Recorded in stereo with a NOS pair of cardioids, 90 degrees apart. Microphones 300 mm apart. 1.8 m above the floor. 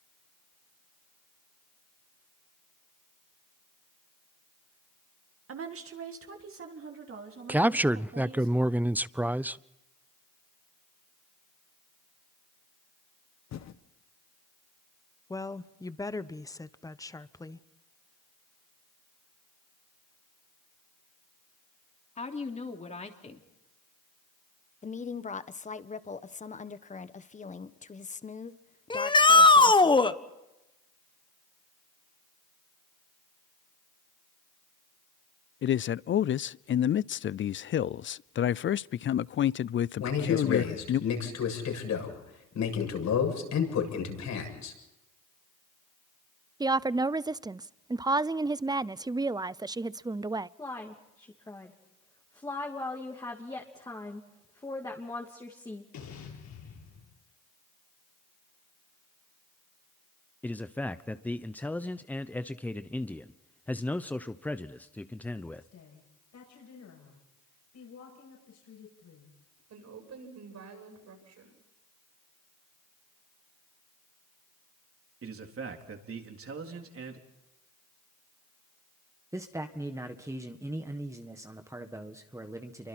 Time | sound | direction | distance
5.5 | a woman speaking | 50° right | 1.6 m
7.5 | a man speaking | 5° right | 0.6 m
13.5 | typing on a keyboard | 60° left | 1.3 m
15.3 | a woman speaking | 10° left | 1.0 m
22.2 | a woman speaking | 25° left | 3.5 m
24.8 | a woman speaking | 25° left | 1.3 m
28.9 | a shout | 15° left | 1.4 m
35.6 | a man speaking | 40° left | 0.5 m
40.0 | a man speaking | 65° left | 7 m
46.6 | a woman speaking | 15° right | 0.6 m
50.6 | a woman speaking | 10° left | 3 m
55.9 | an explosion | 60° left | 8.5 m
60.4 | a man speaking | 5° left | 0.8 m
65.6 | a woman speaking | 60° left | 7.5 m
69.7 | a woman speaking | 65° right | 9 m
75.2 | a man speaking | 45° right | 4 m
79.3 | a man speaking | 10° right | 1.5 m